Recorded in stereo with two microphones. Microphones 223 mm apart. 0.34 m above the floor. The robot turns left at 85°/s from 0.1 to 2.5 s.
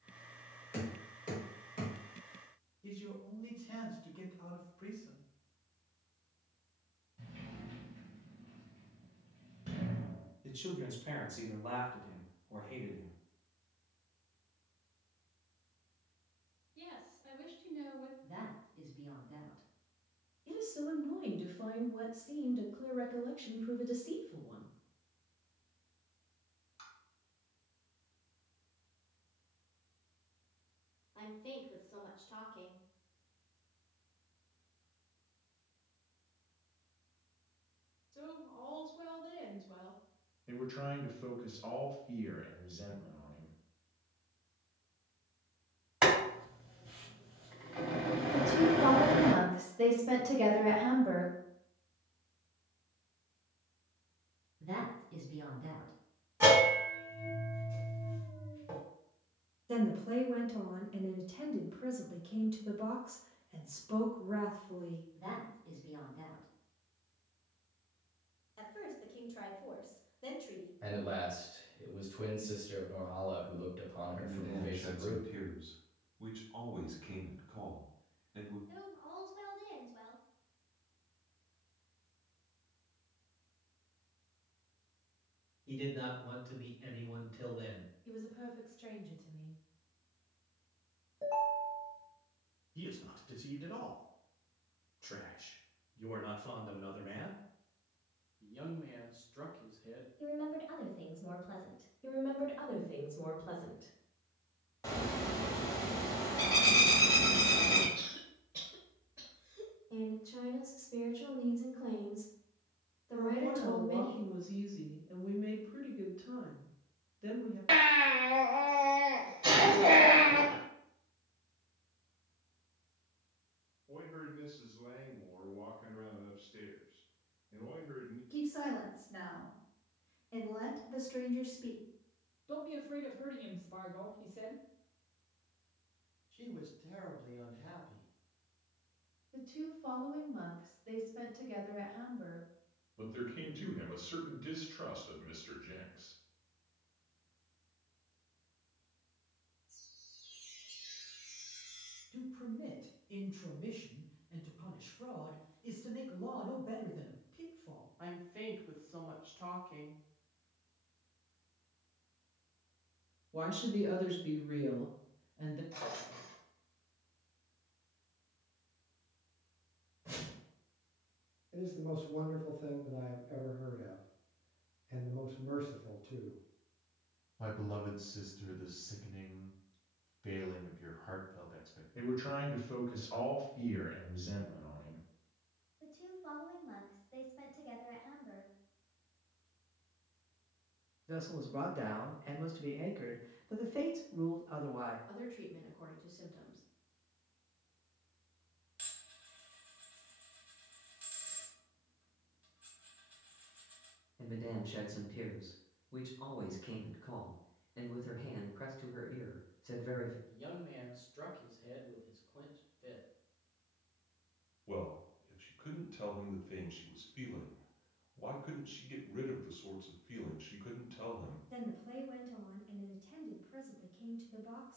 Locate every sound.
0.7 s knocking: 10° left (ahead or behind), 1.3 m; by 2.0 s 35° left (ahead or behind), 1.3 m
2.8 s a man speaking: 20° left (ahead or behind), 1.4 m
7.2 s a sliding door: 35° right (ahead or behind), 1.2 m
10.4 s a man speaking: 35° right (ahead or behind), 1.1 m
16.8 s a woman speaking: 45° right (ahead or behind), 1.7 m
18.2 s a woman speaking: 40° right (ahead or behind), 1.2 m
20.5 s a woman speaking: 35° right (ahead or behind), 1.0 m
26.8 s tapping: 30° left (ahead or behind), 1.3 m
31.1 s a woman speaking: 25° left (ahead or behind), 1.0 m
38.1 s a woman speaking: 20° left (ahead or behind), 1.0 m
40.5 s a man speaking: 5° right (ahead or behind), 1.2 m
46.0 s boiling: 5° right (ahead or behind), 1.9 m
48.3 s a woman speaking: 30° right (ahead or behind), 1.1 m
54.6 s a woman speaking: 45° right (ahead or behind), 1.8 m
56.4 s a bell: 10° right (ahead or behind), 1.1 m
59.7 s a woman speaking: 25° right (ahead or behind), 1.0 m
65.1 s a woman speaking: 10° right (ahead or behind), 1.7 m
68.6 s a woman speaking: 25° left (ahead or behind), 0.9 m
70.8 s a man speaking: 10° right (ahead or behind), 1.9 m
74.2 s a man speaking: 25° right (ahead or behind), 1.6 m
78.7 s a woman speaking: 30° left (ahead or behind), 2.0 m
85.7 s a man speaking: 15° right (ahead or behind), 1.8 m
88.0 s a woman speaking: centre (ahead or behind), 1.9 m
91.2 s a ringtone: 15° right (ahead or behind), 0.8 m
92.8 s a man speaking: 15° left (ahead or behind), 0.9 m
98.4 s a man speaking: 5° right (ahead or behind), 1.1 m
100.2 s a woman speaking: 35° left (ahead or behind), 1.5 m
102.0 s a woman speaking: 10° left (ahead or behind), 1.1 m
104.8 s a bird: 15° left (ahead or behind), 0.7 m
108.0 s a cough: 10° right (ahead or behind), 1.0 m
109.9 s a woman speaking: 15° left (ahead or behind), 1.2 m
113.1 s a woman speaking: 35° right (ahead or behind), 1.0 m
117.7 s a baby crying: 25° right (ahead or behind), 0.5 m
119.4 s breaking glass: 20° right (ahead or behind), 1.0 m
123.9 s a man speaking: 25° right (ahead or behind), 1.1 m
128.3 s a woman speaking: 10° left (ahead or behind), 1.1 m
132.5 s a man speaking: 30° left (ahead or behind), 1.0 m
136.3 s a man speaking: 35° left (ahead or behind), 1.7 m
139.3 s a woman speaking: 40° right (ahead or behind), 1.1 m
143.0 s a man speaking: 20° right (ahead or behind), 1.8 m
149.7 s a chime: 30° left (ahead or behind), 1.7 m
152.1 s a man speaking: 20° left (ahead or behind), 1.0 m
158.0 s a woman speaking: 5° right (ahead or behind), 1.1 m
163.3 s a woman speaking: 30° right (ahead or behind), 0.9 m
165.7 s a drawer: 50° right (ahead or behind), 1.3 m
170.1 s a whoosh: 10° right (ahead or behind), 0.9 m
171.5 s a man speaking: 40° right (ahead or behind), 1.5 m
177.4 s a man speaking: 5° left (ahead or behind), 1.6 m
181.9 s a man speaking: 15° left (ahead or behind), 1.0 m
185.8 s a woman speaking: 15° left (ahead or behind), 1.8 m
191.1 s a man speaking: 15° right (ahead or behind), 0.9 m
195.1 s a woman speaking: 20° right (ahead or behind), 1.3 m
198.8 s dishes clattering: 10° right (ahead or behind), 1.2 m
204.2 s a man speaking: 15° left (ahead or behind), 0.9 m
210.3 s a man speaking: 20° left (ahead or behind), 1.1 m
214.7 s a man speaking: 35° left (ahead or behind), 1.0 m
221.5 s a woman speaking: 35° right (ahead or behind), 1.7 m